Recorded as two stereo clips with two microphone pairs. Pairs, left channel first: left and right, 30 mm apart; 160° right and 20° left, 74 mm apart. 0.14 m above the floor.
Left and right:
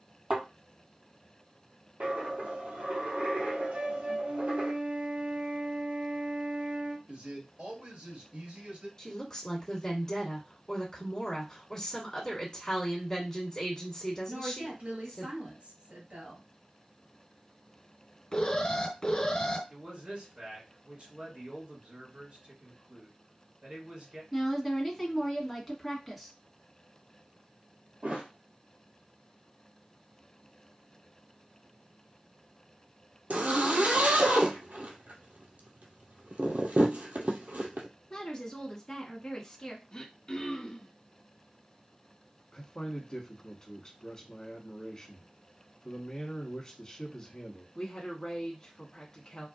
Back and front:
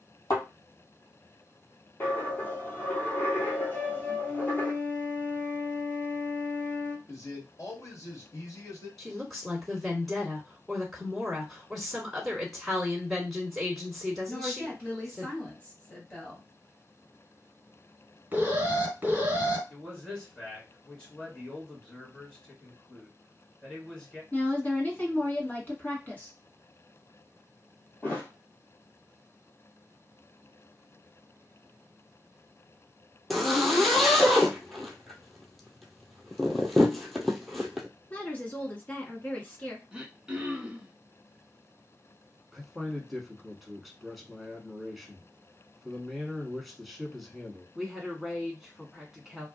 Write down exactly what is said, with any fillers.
Is it always as easy as that? She looks like the Vendetta or the Camorra or some other Italian vengeance agency, doesn't Nor she? Nor yet Lily's said... silence, said Belle. It was this fact which led the old observers to conclude that it was get. Now, is there anything more you'd like to practice? Ladders as old as that are very scarce. I find it difficult to express my admiration for the manner in which the ship is handled. We had a rage for practicality.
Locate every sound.
0.3 s a thud: 135° right, 2.0 m
2.0 s a dropped coin: 100° right, 1.4 m
3.7 s a flute: 100° right, 1.1 m
7.1 s a man speaking: 125° right, 2 m
9.0 s a woman speaking: 110° left, 1.7 m
14.3 s a woman speaking: 95° right, 2.5 m
18.3 s an alarm: 55° left, 2 m
19.7 s a man speaking: 85° right, 2 m
24.3 s a woman speaking: 175° left, 1.5 m
28.0 s a thud: 105° right, 1.5 m
33.3 s a zipper: 70° right, 0.7 m
38.1 s a woman speaking: 145° left, 1.4 m
39.9 s throat clearing: 80° left, 0.9 m
42.5 s a man speaking: 110° left, 1.1 m
47.8 s a woman speaking: 105° left, 1.0 m